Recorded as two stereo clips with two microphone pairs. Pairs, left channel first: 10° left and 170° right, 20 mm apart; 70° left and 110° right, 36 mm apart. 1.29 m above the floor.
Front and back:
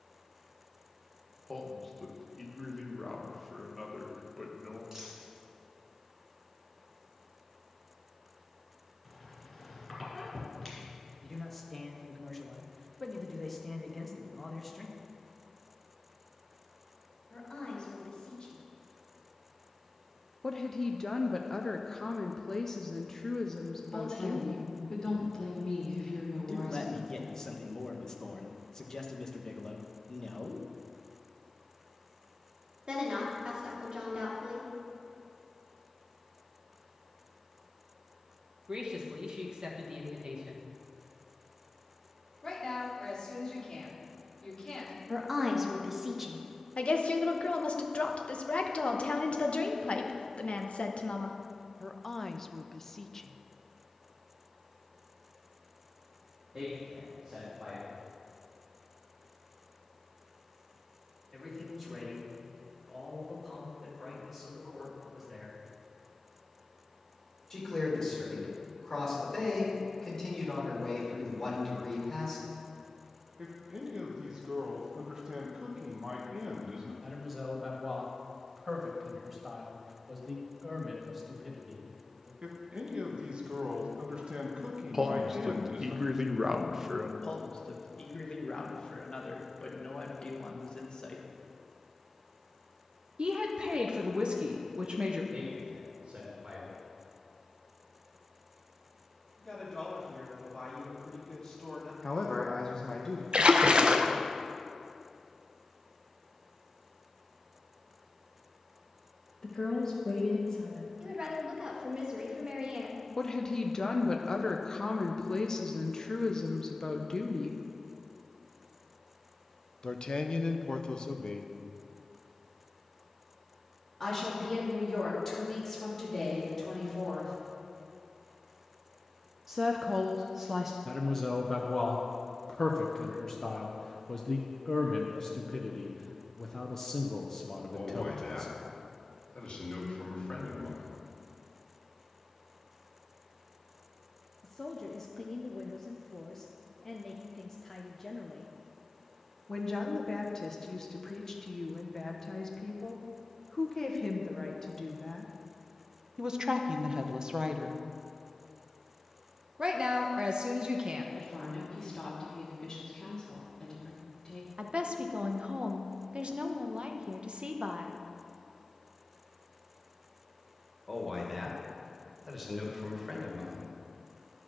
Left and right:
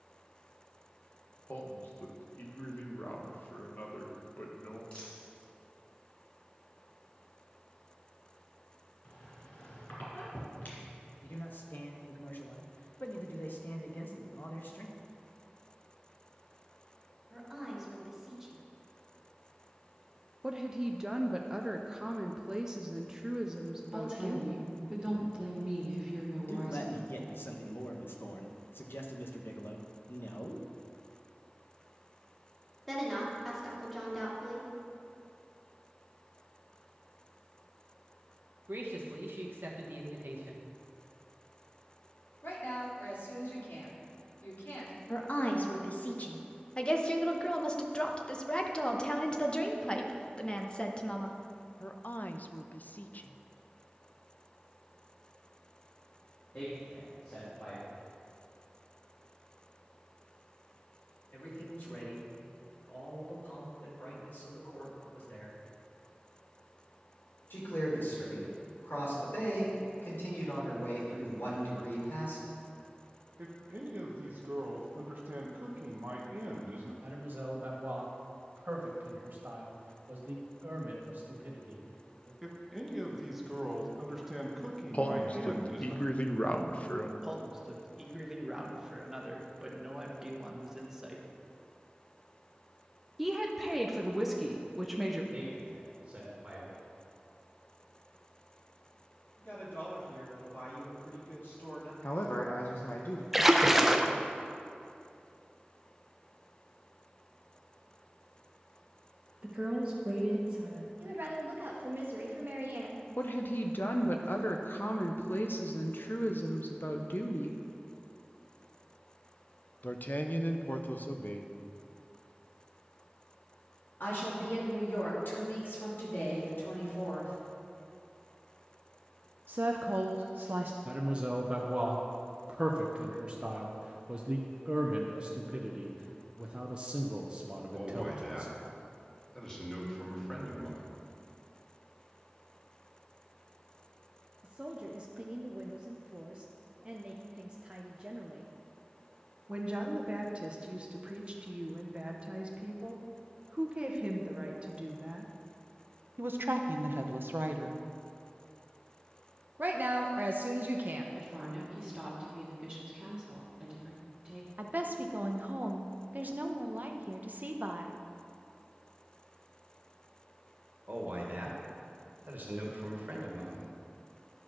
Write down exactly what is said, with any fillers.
Almost a eagerly router for another, but no. You do not stand in commercial life, but neither do they stand against it with all their strength. Her eyes were beseeching. What had he done but utter commonplaces and truisms about him? But don't blame me if you're no wiser. Do let me get you something more, Miss Thorne, suggested Mister Bigelow. No? Then enough, asked Uncle John doubtfully. Graciously, she accepted the invitation. Right now, or as soon as you can. You can't. Her eyes were beseeching. I guess your little girl must have dropped this rag doll down into the drain pipe, the man said to Mama. Her eyes were beseeching. Eighth, said Piper. Everything was ready. All the pomp and brightness of the court was there. She cleared the street, crossed the bay, continued on her way through the one-degree pass. If any of these girls understand cooking, my end isn't... Mademoiselle Valois, perfect in her style, was the ermine of stupidity. If any of these girls understand cooking, Almost my end isn't... eagerly routed for a... Almost eagerly routed for another, but no empty one was in sight. He had paid for the whiskey, which Major... Eighth, said Piper. Got a dollar here that'll buy you a pretty good store now. However, as was my duty... The girls waited in silence. You would rather look out for misery for Marianne. What had he done but utter commonplaces and truisms about duty? D'Artagnan and Porthos obeyed. I shall be in New York two weeks from today, the twenty-fourth. Serve cold, sliced... Mademoiselle Valois, perfect in her style, was the ermine of stupidity, without a single spot of intelligence. Oh, why that? That is a note from a friend of mine. A soldier is cleaning the windows and floors, and making things tidy generally. When John the Baptist used to preach to you and baptize people, who gave him the right to do that? He was tracking the headless rider. Right now, or as soon as you can. At Farnham, he stopped to pay the bishop's counsel and to partake... I'd best be going home. There's no more light here to see by. Oh, why that? That is a note from a friend of mine.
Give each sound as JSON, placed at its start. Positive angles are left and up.
{"t": 1.5, "sound": "a man speaking", "azimuth_deg": 85, "distance_m": 1.5}
{"t": 4.9, "sound": "a dropped coin", "azimuth_deg": 115, "distance_m": 3.0}
{"t": 9.1, "sound": "a squeak", "azimuth_deg": 95, "distance_m": 3.0}
{"t": 11.2, "sound": "a man speaking", "azimuth_deg": 90, "distance_m": 1.2}
{"t": 17.3, "sound": "a woman speaking", "azimuth_deg": -30, "distance_m": 2.5}
{"t": 20.4, "sound": "a woman speaking", "azimuth_deg": -45, "distance_m": 0.5}
{"t": 23.9, "sound": "a woman speaking", "azimuth_deg": -55, "distance_m": 1.7}
{"t": 26.5, "sound": "a man speaking", "azimuth_deg": 65, "distance_m": 1.0}
{"t": 32.9, "sound": "a woman speaking", "azimuth_deg": 150, "distance_m": 2.5}
{"t": 38.7, "sound": "a man speaking", "azimuth_deg": -125, "distance_m": 1.4}
{"t": 42.4, "sound": "a woman speaking", "azimuth_deg": 65, "distance_m": 3.5}
{"t": 45.1, "sound": "a woman speaking", "azimuth_deg": 105, "distance_m": 1.2}
{"t": 46.8, "sound": "a woman speaking", "azimuth_deg": 5, "distance_m": 0.9}
{"t": 51.8, "sound": "a woman speaking", "azimuth_deg": 65, "distance_m": 0.5}
{"t": 56.5, "sound": "a man speaking", "azimuth_deg": 110, "distance_m": 2.5}
{"t": 61.3, "sound": "a man speaking", "azimuth_deg": 95, "distance_m": 3.5}
{"t": 67.5, "sound": "a man speaking", "azimuth_deg": 75, "distance_m": 3.5}
{"t": 73.4, "sound": "a man speaking", "azimuth_deg": -135, "distance_m": 1.0}
{"t": 77.0, "sound": "a man speaking", "azimuth_deg": -90, "distance_m": 1.7}
{"t": 82.4, "sound": "a man speaking", "azimuth_deg": 160, "distance_m": 1.0}
{"t": 84.9, "sound": "a man speaking", "azimuth_deg": 115, "distance_m": 0.7}
{"t": 87.2, "sound": "a man speaking", "azimuth_deg": -35, "distance_m": 1.4}
{"t": 93.2, "sound": "a woman speaking", "azimuth_deg": 155, "distance_m": 0.7}
{"t": 95.3, "sound": "a man speaking", "azimuth_deg": -170, "distance_m": 2.0}
{"t": 99.4, "sound": "a man speaking", "azimuth_deg": 75, "distance_m": 3.5}
{"t": 102.0, "sound": "a man speaking", "azimuth_deg": 65, "distance_m": 0.7}
{"t": 103.3, "sound": "a splash", "azimuth_deg": 160, "distance_m": 0.5}
{"t": 109.4, "sound": "a woman speaking", "azimuth_deg": -45, "distance_m": 1.2}
{"t": 111.0, "sound": "a woman speaking", "azimuth_deg": -130, "distance_m": 1.7}
{"t": 113.2, "sound": "a woman speaking", "azimuth_deg": 60, "distance_m": 0.7}
{"t": 119.8, "sound": "a man speaking", "azimuth_deg": 40, "distance_m": 0.7}
{"t": 124.0, "sound": "a woman speaking", "azimuth_deg": 80, "distance_m": 3.0}
{"t": 129.5, "sound": "a woman speaking", "azimuth_deg": -100, "distance_m": 0.5}
{"t": 130.8, "sound": "a man speaking", "azimuth_deg": -55, "distance_m": 0.8}
{"t": 137.7, "sound": "a man speaking", "azimuth_deg": -5, "distance_m": 2.0}
{"t": 144.4, "sound": "a woman speaking", "azimuth_deg": -60, "distance_m": 0.6}
{"t": 149.5, "sound": "a woman speaking", "azimuth_deg": -55, "distance_m": 1.0}
{"t": 156.2, "sound": "a woman speaking", "azimuth_deg": -120, "distance_m": 0.7}
{"t": 159.6, "sound": "a woman speaking", "azimuth_deg": -135, "distance_m": 0.7}
{"t": 161.1, "sound": "a woman speaking", "azimuth_deg": -50, "distance_m": 1.6}
{"t": 164.6, "sound": "a woman speaking", "azimuth_deg": -150, "distance_m": 0.8}
{"t": 170.9, "sound": "a man speaking", "azimuth_deg": -90, "distance_m": 1.7}